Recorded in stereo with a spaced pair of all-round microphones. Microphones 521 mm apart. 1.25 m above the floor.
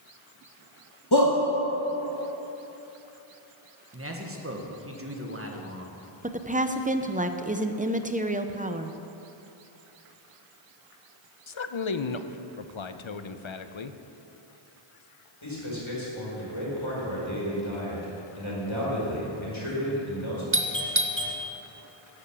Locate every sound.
1.1 s a shout: 45° left (ahead or behind), 1.4 m
3.9 s a man speaking: 25° right (ahead or behind), 1.4 m
6.2 s a woman speaking: 15° right (ahead or behind), 0.7 m
11.5 s a man speaking: 55° left (ahead or behind), 0.7 m
15.4 s a man speaking: 55° left (ahead or behind), 4.5 m
20.5 s a doorbell: 20° right (ahead or behind), 0.9 m